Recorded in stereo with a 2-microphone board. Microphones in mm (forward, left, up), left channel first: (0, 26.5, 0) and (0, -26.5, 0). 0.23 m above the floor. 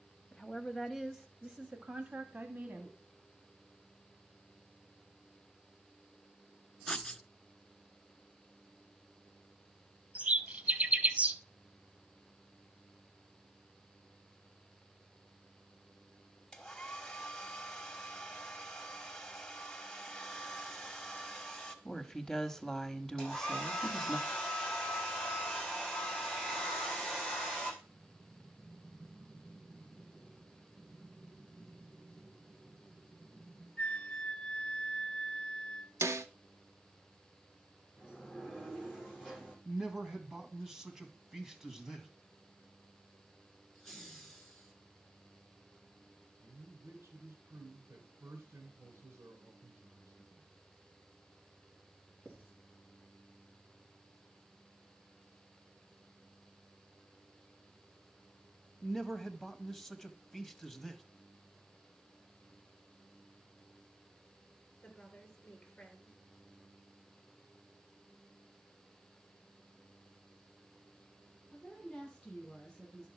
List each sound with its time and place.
0.3 s a woman speaking: 20° left (ahead or behind), 1.0 m; by 3.0 s 40° right (ahead or behind), 1.5 m
6.9 s writing: 15° left (ahead or behind), 0.5 m
10.2 s a bird: 30° right (ahead or behind), 0.7 m
16.5 s a hair dryer: 15° left (ahead or behind), 1.4 m
21.9 s a woman speaking: 10° left (ahead or behind), 1.0 m
23.2 s a hair dryer: 10° left (ahead or behind), 7.5 m
27.8 s breathing: 25° right (ahead or behind), 7 m
33.8 s a flute: 25° left (ahead or behind), 0.8 m
36.0 s a snare drum: 75° right (ahead or behind), 0.7 m
38.0 s a sliding door: centre (ahead or behind), 9.5 m
39.6 s a man speaking: 10° right (ahead or behind), 1.8 m
43.8 s laughter: 10° left (ahead or behind), 3.5 m
46.4 s a man speaking: 55° right (ahead or behind), 2.5 m
52.2 s writing: 35° right (ahead or behind), 4 m
58.8 s a man speaking: 5° left (ahead or behind), 1.0 m
64.8 s a woman speaking: 15° left (ahead or behind), 3.5 m
71.5 s a woman speaking: 15° left (ahead or behind), 8 m